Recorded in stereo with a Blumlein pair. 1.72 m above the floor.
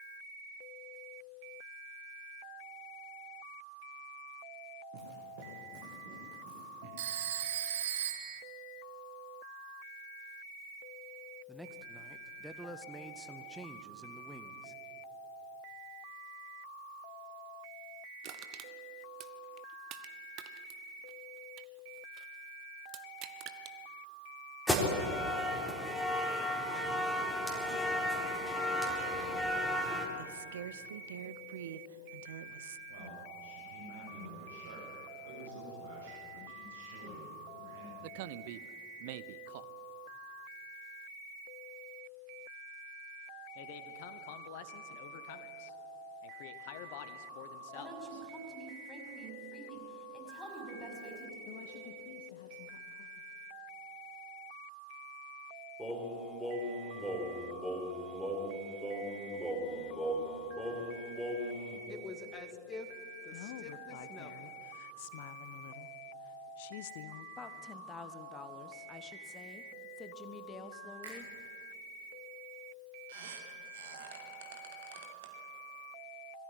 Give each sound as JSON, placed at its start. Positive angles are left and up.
{"t": 4.9, "sound": "footsteps", "azimuth_deg": -50, "distance_m": 8.5}
{"t": 7.0, "sound": "a phone ringing", "azimuth_deg": -55, "distance_m": 1.9}
{"t": 11.5, "sound": "a man speaking", "azimuth_deg": 0, "distance_m": 1.5}
{"t": 18.2, "sound": "crushing", "azimuth_deg": -40, "distance_m": 1.3}
{"t": 24.7, "sound": "an alarm", "azimuth_deg": 5, "distance_m": 4.0}
{"t": 30.2, "sound": "a woman speaking", "azimuth_deg": -60, "distance_m": 0.8}
{"t": 32.9, "sound": "a man speaking", "azimuth_deg": -65, "distance_m": 9.0}
{"t": 38.0, "sound": "a man speaking", "azimuth_deg": -50, "distance_m": 0.7}
{"t": 43.5, "sound": "a man speaking", "azimuth_deg": 50, "distance_m": 1.6}
{"t": 47.7, "sound": "a woman speaking", "azimuth_deg": 5, "distance_m": 6.0}
{"t": 51.5, "sound": "a woman speaking", "azimuth_deg": 50, "distance_m": 1.9}
{"t": 55.8, "sound": "singing", "azimuth_deg": 0, "distance_m": 4.0}
{"t": 61.9, "sound": "a woman speaking", "azimuth_deg": 20, "distance_m": 2.5}
{"t": 63.3, "sound": "a woman speaking", "azimuth_deg": 50, "distance_m": 1.1}
{"t": 67.4, "sound": "a woman speaking", "azimuth_deg": 20, "distance_m": 1.4}
{"t": 71.0, "sound": "a finger snap", "azimuth_deg": -70, "distance_m": 9.0}
{"t": 73.1, "sound": "a squeak", "azimuth_deg": -60, "distance_m": 3.0}